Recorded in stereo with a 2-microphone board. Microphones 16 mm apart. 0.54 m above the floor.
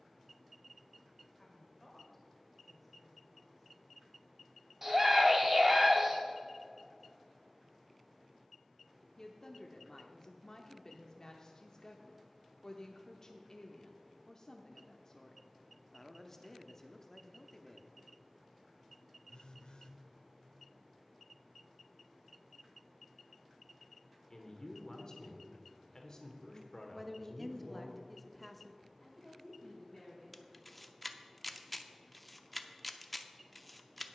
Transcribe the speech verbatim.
He had thundered at Mike as if Mike had been His Majesty's governor, or the encroaching alien, or something of that sort. I don't understand this. He looks like a healthy man. In the youth once game, Edison first brought out whether the intellect is passive.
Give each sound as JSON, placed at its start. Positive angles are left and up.
{"t": 1.4, "sound": "a woman speaking", "side_deg": 10, "distance_m": 2.5}
{"t": 4.8, "sound": "a scream", "side_deg": -20, "distance_m": 0.9}
{"t": 9.2, "sound": "a woman speaking", "side_deg": 35, "distance_m": 0.8}
{"t": 15.9, "sound": "a man speaking", "side_deg": 25, "distance_m": 0.8}
{"t": 19.3, "sound": "a phone buzzing", "side_deg": 70, "distance_m": 1.0}
{"t": 24.3, "sound": "a man speaking", "side_deg": 40, "distance_m": 1.6}
{"t": 26.9, "sound": "a woman speaking", "side_deg": 5, "distance_m": 0.8}
{"t": 29.0, "sound": "a woman speaking", "side_deg": 15, "distance_m": 3.5}
{"t": 30.3, "sound": "a camera shutter", "side_deg": 5, "distance_m": 0.6}